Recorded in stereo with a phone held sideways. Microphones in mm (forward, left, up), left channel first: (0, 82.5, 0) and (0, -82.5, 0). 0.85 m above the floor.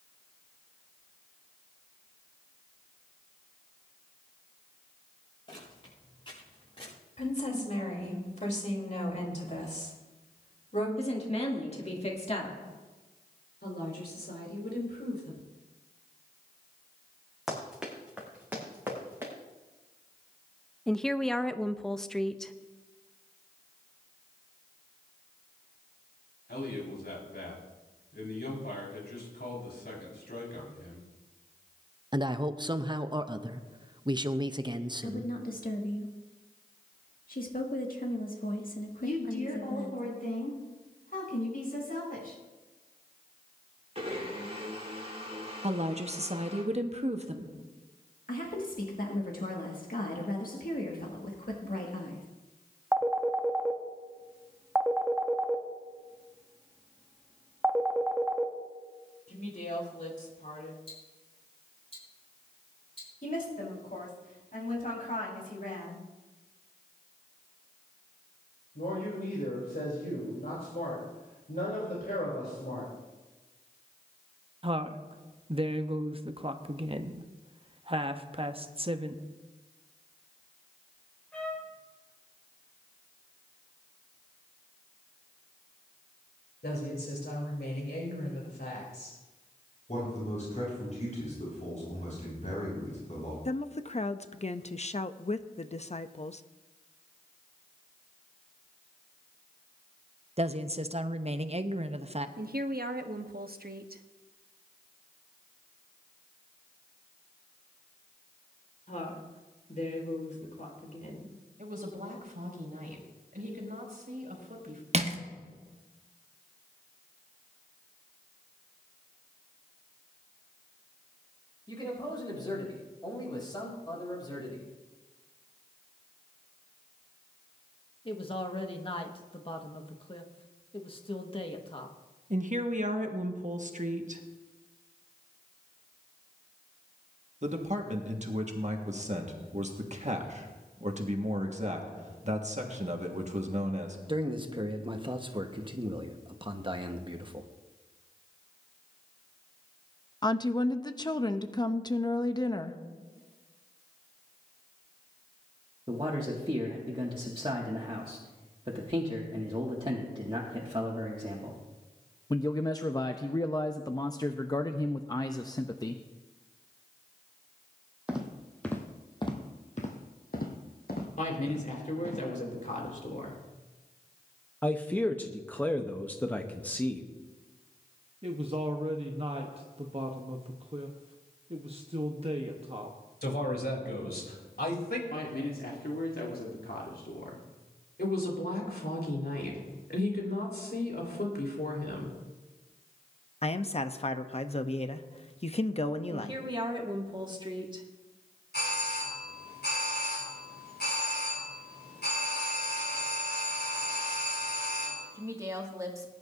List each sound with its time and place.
5.5 s footsteps: 35° left (ahead or behind), 5.5 m; by 6.9 s 30° left (ahead or behind), 7.5 m
7.2 s a woman speaking: 45° left (ahead or behind), 3.5 m
11.0 s a woman speaking: 40° left (ahead or behind), 2.5 m
13.6 s a woman speaking: 80° left, 4.5 m
17.5 s running footsteps: centre (ahead or behind), 3.5 m; by 19.3 s 15° right (ahead or behind), 5 m
20.9 s a woman speaking: 5° left (ahead or behind), 0.5 m
26.5 s a man speaking: 85° left, 5 m
32.1 s a man speaking: 30° right (ahead or behind), 0.6 m
35.0 s a woman speaking: 60° left (ahead or behind), 1.9 m
39.0 s a woman speaking: 60° left (ahead or behind), 6.5 m
44.0 s a blender: 40° right (ahead or behind), 3.5 m
45.6 s a woman speaking: 40° right (ahead or behind), 1.0 m
48.3 s a woman speaking: 60° left (ahead or behind), 1.6 m
52.9 s a phone ringing: 10° right (ahead or behind), 0.9 m
59.3 s a woman speaking: 50° left (ahead or behind), 4.5 m
60.9 s ticking: 35° left (ahead or behind), 3.5 m
63.2 s a woman speaking: 55° left (ahead or behind), 4.5 m
68.8 s a man speaking: 70° left (ahead or behind), 3.5 m
74.6 s a woman speaking: 35° right (ahead or behind), 0.8 m
81.3 s a trumpet: 5° left (ahead or behind), 2 m
86.6 s a woman speaking: 85° left, 3.5 m
89.9 s a man speaking: 45° left (ahead or behind), 6 m
93.5 s a woman speaking: 40° left (ahead or behind), 0.6 m
100.4 s a woman speaking: 40° right (ahead or behind), 0.7 m
102.4 s a woman speaking: 65° right (ahead or behind), 1.0 m
108.9 s a woman speaking: 50° left (ahead or behind), 4 m
111.6 s a woman speaking: 55° right (ahead or behind), 5 m
114.9 s crushing: 40° right (ahead or behind), 1.1 m
121.7 s a man speaking: 25° left (ahead or behind), 6 m
128.1 s a man speaking: 30° left (ahead or behind), 1.3 m
132.3 s a woman speaking: 50° right (ahead or behind), 1.2 m
137.4 s a man speaking: 45° right (ahead or behind), 1.4 m
144.1 s a man speaking: 30° right (ahead or behind), 1.1 m
150.2 s a woman speaking: 25° left (ahead or behind), 0.7 m
155.9 s a man speaking: 30° right (ahead or behind), 1.8 m
162.3 s a man speaking: 20° left (ahead or behind), 0.5 m
168.1 s footsteps: 10° right (ahead or behind), 2 m; by 172.2 s 80° left, 4 m
171.2 s a man speaking: 50° left (ahead or behind), 4 m
174.6 s a man speaking: 10° left (ahead or behind), 0.8 m
178.2 s a man speaking: 35° right (ahead or behind), 1.0 m
183.2 s a man speaking: 70° left (ahead or behind), 3.5 m
185.1 s a man speaking: 65° left (ahead or behind), 1.7 m
188.0 s a woman speaking: 75° left (ahead or behind), 3.5 m
193.4 s a man speaking: 40° left (ahead or behind), 0.7 m
196.1 s a woman speaking: 30° right (ahead or behind), 1.6 m
198.5 s a doorbell: 75° left (ahead or behind), 6 m
205.1 s a woman speaking: 20° right (ahead or behind), 1.8 m